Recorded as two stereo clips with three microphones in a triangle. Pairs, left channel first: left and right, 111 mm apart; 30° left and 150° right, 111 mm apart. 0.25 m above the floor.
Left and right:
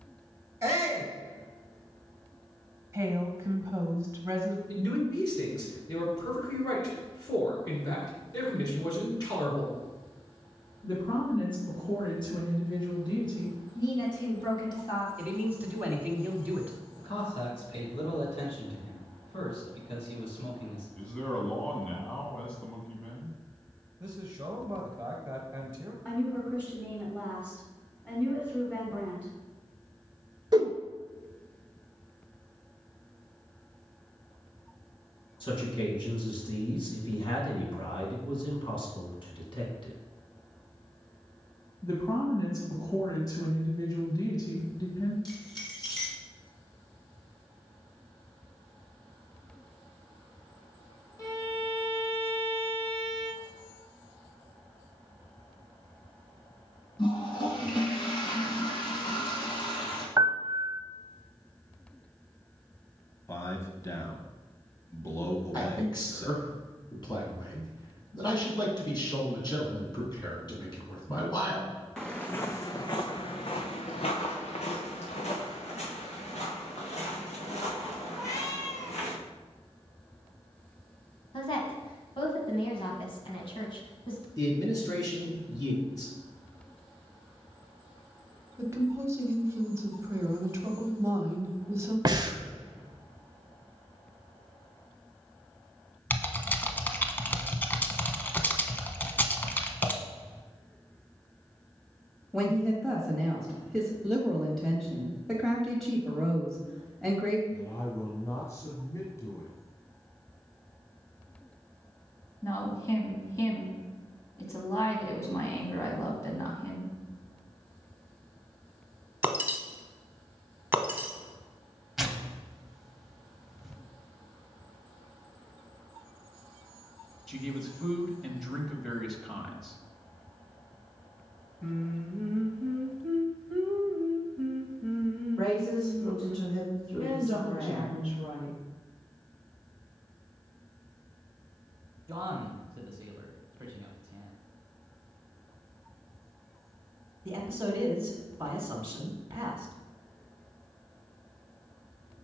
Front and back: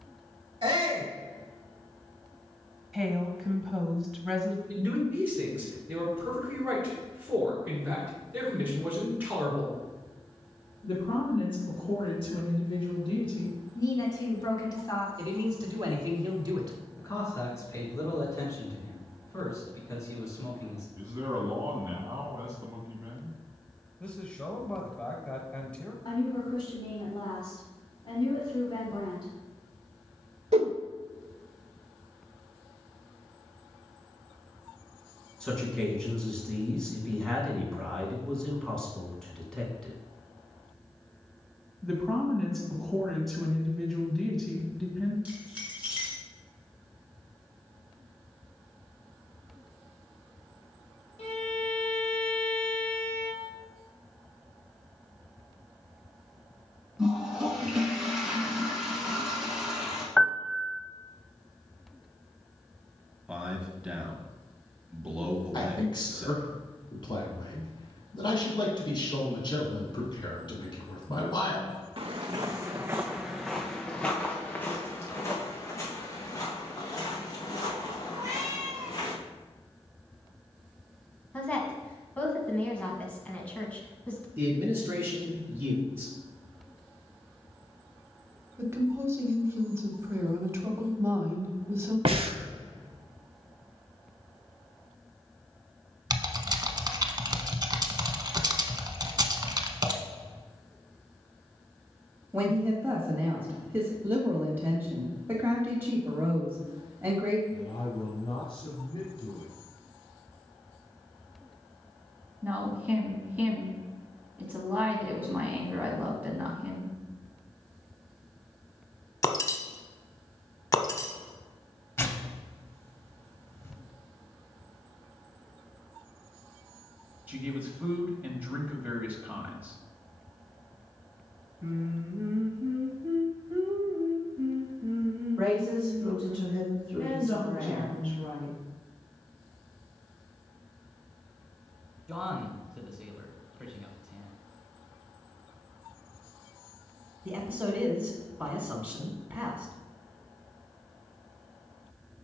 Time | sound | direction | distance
0.6 | a shout | 150° right | 1.5 m
2.9 | a woman speaking | 65° right | 1.3 m
4.7 | a man speaking | 140° left | 2.5 m
10.8 | a woman speaking | 50° left | 2.5 m
13.8 | a woman speaking | 65° left | 1.9 m
15.2 | a man speaking | 160° right | 1.4 m
17.0 | a man speaking | 85° left | 2.5 m
21.0 | a man speaking | 165° left | 2.5 m
24.0 | a man speaking | 35° right | 1.1 m
26.1 | a woman speaking | 15° left | 1.8 m
30.5 | a whoosh | 140° right | 0.6 m
35.4 | a man speaking | 115° left | 2.5 m
41.8 | a woman speaking | 120° left | 1.8 m
45.2 | keys jangling | 135° left | 2 m
51.2 | a violin | 30° left | 2.5 m
57.0 | a toilet flushing | 125° left | 1.9 m
60.2 | a piano | 50° right | 0.7 m
63.3 | a man speaking | 135° left | 1.2 m
65.5 | a man speaking | 55° left | 2.5 m
72.0 | footsteps | 175° left | 1.0 m
78.1 | a cat meowing | 150° left | 1.5 m
81.3 | a woman speaking | 105° left | 1.5 m
84.4 | a man speaking | 145° left | 2.5 m
88.6 | a woman speaking | 115° right | 1.0 m
92.0 | breathing | 135° right | 0.5 m
96.1 | typing on a keyboard | 165° left | 0.6 m
102.3 | a woman speaking | 175° left | 1.3 m
107.5 | a man speaking | 35° left | 1.4 m
112.4 | a woman speaking | 145° left | 1.7 m
119.2 | breaking glass | 20° right | 0.7 m
122.0 | tearing paper | 5° right | 0.9 m
127.3 | a man speaking | straight behind | 1.2 m
131.6 | singing | 175° left | 1.1 m
135.4 | a woman speaking | 135° left | 2.5 m
137.0 | a woman speaking | 100° left | 3 m
142.1 | a man speaking | 80° right | 1.0 m
147.2 | a man speaking | 110° right | 1.2 m